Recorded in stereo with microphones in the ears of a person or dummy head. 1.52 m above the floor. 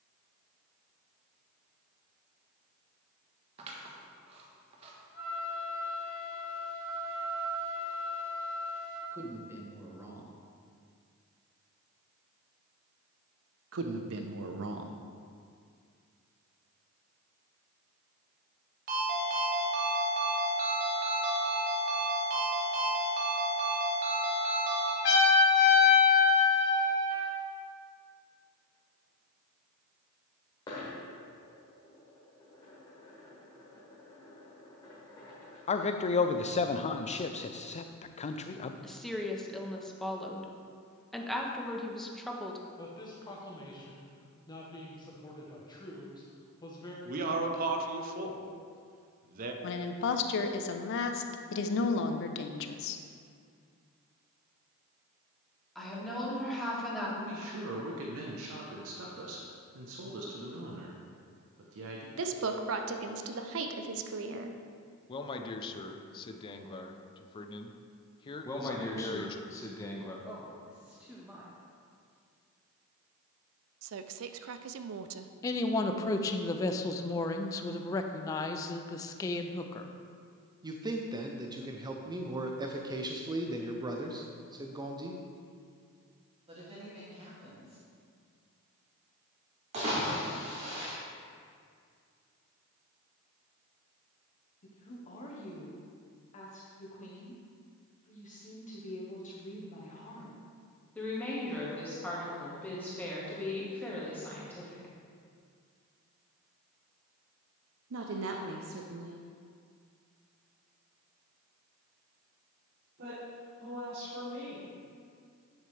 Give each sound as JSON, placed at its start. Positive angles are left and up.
{"t": 3.6, "sound": "scissors", "side_deg": -35, "distance_m": 1.3}
{"t": 5.1, "sound": "a flute", "side_deg": 75, "distance_m": 2.5}
{"t": 9.1, "sound": "a man speaking", "side_deg": -10, "distance_m": 1.6}
{"t": 13.7, "sound": "a man speaking", "side_deg": -85, "distance_m": 0.9}
{"t": 18.9, "sound": "a ringtone", "side_deg": -45, "distance_m": 1.8}
{"t": 25.0, "sound": "a trumpet", "side_deg": 55, "distance_m": 2.0}
{"t": 30.7, "sound": "a dropped coin", "side_deg": 15, "distance_m": 1.7}
{"t": 35.7, "sound": "a man speaking", "side_deg": 35, "distance_m": 0.5}
{"t": 38.8, "sound": "a woman speaking", "side_deg": 5, "distance_m": 1.0}
{"t": 42.8, "sound": "a man speaking", "side_deg": 20, "distance_m": 1.6}
{"t": 47.0, "sound": "a man speaking", "side_deg": -45, "distance_m": 0.9}
{"t": 49.6, "sound": "a woman speaking", "side_deg": 75, "distance_m": 0.8}
{"t": 55.8, "sound": "a woman speaking", "side_deg": 5, "distance_m": 3.0}
{"t": 57.2, "sound": "a man speaking", "side_deg": -75, "distance_m": 1.0}
{"t": 62.2, "sound": "a woman speaking", "side_deg": -80, "distance_m": 0.8}
{"t": 65.1, "sound": "a man speaking", "side_deg": 35, "distance_m": 0.7}
{"t": 68.5, "sound": "a man speaking", "side_deg": 25, "distance_m": 0.9}
{"t": 70.3, "sound": "a man speaking", "side_deg": -5, "distance_m": 1.3}
{"t": 73.8, "sound": "a woman speaking", "side_deg": -85, "distance_m": 0.5}
{"t": 75.4, "sound": "a man speaking", "side_deg": 25, "distance_m": 0.7}
{"t": 80.6, "sound": "a man speaking", "side_deg": -25, "distance_m": 0.8}
{"t": 86.5, "sound": "a woman speaking", "side_deg": -35, "distance_m": 2.5}
{"t": 89.7, "sound": "a splash", "side_deg": -35, "distance_m": 1.7}
{"t": 94.6, "sound": "a woman speaking", "side_deg": 40, "distance_m": 1.7}
{"t": 101.0, "sound": "a woman speaking", "side_deg": 5, "distance_m": 2.0}
{"t": 107.9, "sound": "a woman speaking", "side_deg": -80, "distance_m": 0.7}
{"t": 113.0, "sound": "a woman speaking", "side_deg": -60, "distance_m": 3.0}